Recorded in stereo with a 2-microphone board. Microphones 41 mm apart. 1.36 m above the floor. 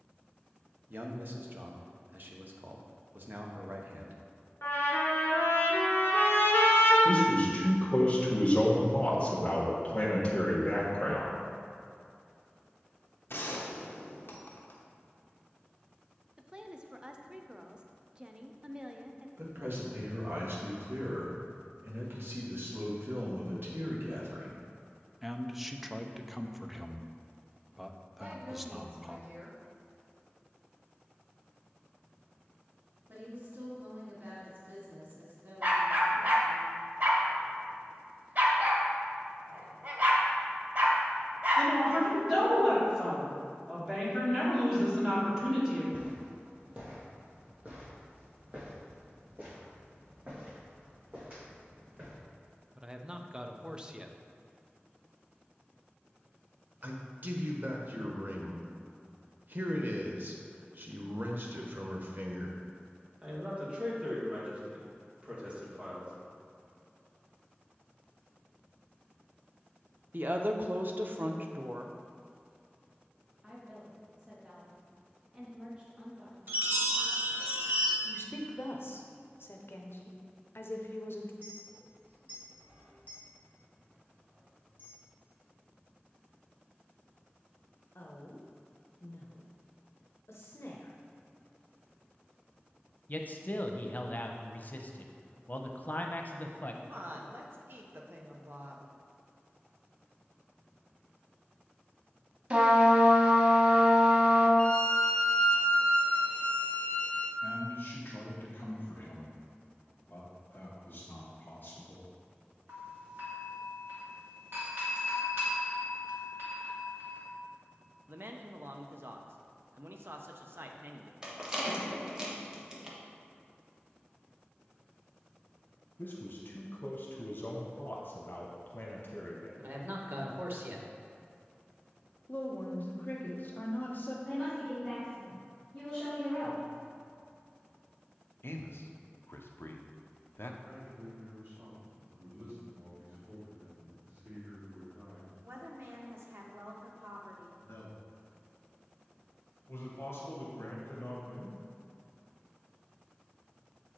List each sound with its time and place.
0.9 s a man speaking: 50° right (ahead or behind), 0.9 m
4.6 s a trumpet: 65° left (ahead or behind), 1.9 m
7.0 s a man speaking: 25° left (ahead or behind), 1.5 m
13.3 s a gunshot: 60° left (ahead or behind), 0.9 m
16.4 s a woman speaking: 25° right (ahead or behind), 0.6 m
19.4 s a man speaking: 60° right (ahead or behind), 1.8 m
25.2 s a man speaking: 5° right (ahead or behind), 0.5 m
28.2 s a woman speaking: 50° right (ahead or behind), 2 m
33.1 s a woman speaking: 55° right (ahead or behind), 2.5 m
35.6 s a dog barking: 55° right (ahead or behind), 1.9 m
41.6 s a woman speaking: 15° right (ahead or behind), 2.5 m
45.9 s footsteps: 30° right (ahead or behind), 2 m; by 52.2 s 40° right (ahead or behind), 6 m
52.8 s a man speaking: 20° right (ahead or behind), 0.6 m
56.8 s a man speaking: 50° right (ahead or behind), 1.0 m
63.2 s a man speaking: 30° right (ahead or behind), 2.0 m
70.1 s a woman speaking: 50° right (ahead or behind), 0.6 m
73.4 s a woman speaking: 20° right (ahead or behind), 1.9 m
76.5 s a chime: 65° right (ahead or behind), 1.8 m
78.0 s a woman speaking: 65° left (ahead or behind), 0.8 m
81.4 s a clink: 45° right (ahead or behind), 2 m
88.0 s a woman speaking: 85° left, 0.8 m
93.1 s a man speaking: 40° left (ahead or behind), 0.7 m
96.8 s a woman speaking: 60° right (ahead or behind), 0.9 m
102.5 s a trumpet: 30° right (ahead or behind), 1.0 m
104.6 s a violin: 35° left (ahead or behind), 0.8 m
107.4 s a man speaking: 50° left (ahead or behind), 1.2 m
112.7 s a doorbell: 65° right (ahead or behind), 2.5 m
118.1 s a man speaking: 60° right (ahead or behind), 0.6 m
121.2 s a rattle: 15° right (ahead or behind), 1.1 m
126.0 s a man speaking: 50° left (ahead or behind), 0.9 m
129.6 s a man speaking: 60° right (ahead or behind), 1.1 m
132.3 s a woman speaking: 50° left (ahead or behind), 1.1 m
134.2 s a woman speaking: centre (ahead or behind), 1.9 m
138.4 s a man speaking: 65° left (ahead or behind), 0.7 m
140.6 s a man speaking: 50° right (ahead or behind), 2.5 m
145.4 s a woman speaking: 70° right (ahead or behind), 1.2 m
147.6 s a man speaking: 85° left, 1.6 m
149.7 s a man speaking: 75° left (ahead or behind), 1.4 m